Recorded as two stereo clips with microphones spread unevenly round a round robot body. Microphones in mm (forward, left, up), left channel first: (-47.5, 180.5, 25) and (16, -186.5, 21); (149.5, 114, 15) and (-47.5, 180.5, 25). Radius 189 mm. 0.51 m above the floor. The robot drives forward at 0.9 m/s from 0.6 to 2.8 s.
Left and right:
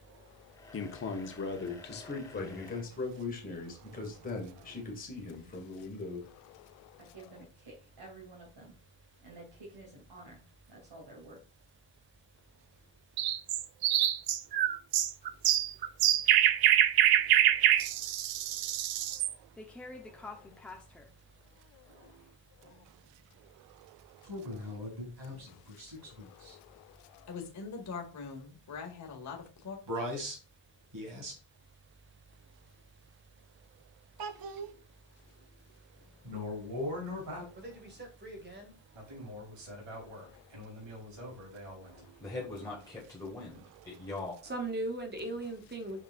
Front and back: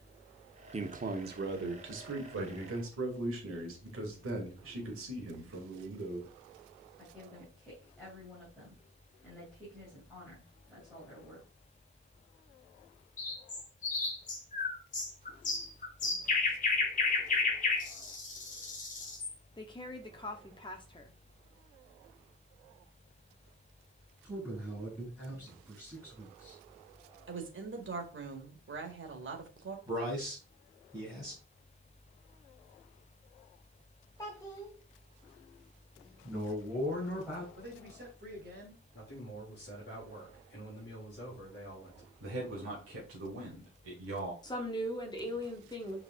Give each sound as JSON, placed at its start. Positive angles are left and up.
{"t": 0.7, "sound": "a man speaking", "azimuth_deg": 125, "distance_m": 1.0}
{"t": 7.0, "sound": "a woman speaking", "azimuth_deg": -105, "distance_m": 2.5}
{"t": 13.2, "sound": "a bird", "azimuth_deg": -70, "distance_m": 0.5}
{"t": 19.6, "sound": "a woman speaking", "azimuth_deg": 15, "distance_m": 0.7}
{"t": 24.2, "sound": "a man speaking", "azimuth_deg": -115, "distance_m": 4.5}
{"t": 27.3, "sound": "a woman speaking", "azimuth_deg": 145, "distance_m": 1.9}
{"t": 29.9, "sound": "a man speaking", "azimuth_deg": -120, "distance_m": 3.0}
{"t": 34.2, "sound": "a child speaking", "azimuth_deg": -90, "distance_m": 0.9}
{"t": 36.2, "sound": "a man speaking", "azimuth_deg": -110, "distance_m": 3.0}
{"t": 37.5, "sound": "a man speaking", "azimuth_deg": -140, "distance_m": 2.0}
{"t": 38.9, "sound": "a man speaking", "azimuth_deg": -70, "distance_m": 3.5}
{"t": 42.2, "sound": "a man speaking", "azimuth_deg": 180, "distance_m": 2.0}
{"t": 44.4, "sound": "a woman speaking", "azimuth_deg": -60, "distance_m": 1.1}